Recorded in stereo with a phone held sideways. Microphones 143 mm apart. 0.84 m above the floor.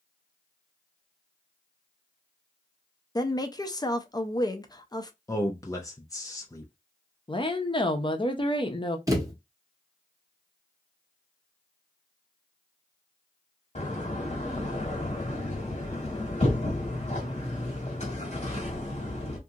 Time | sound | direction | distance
3.1 | a woman speaking | 30° left (ahead or behind) | 0.5 m
5.3 | a man speaking | 25° left (ahead or behind) | 0.5 m
7.3 | a woman speaking | 35° left (ahead or behind) | 0.7 m
9.1 | a thud | 25° right (ahead or behind) | 0.9 m
13.8 | a door slam | 50° left (ahead or behind) | 1.2 m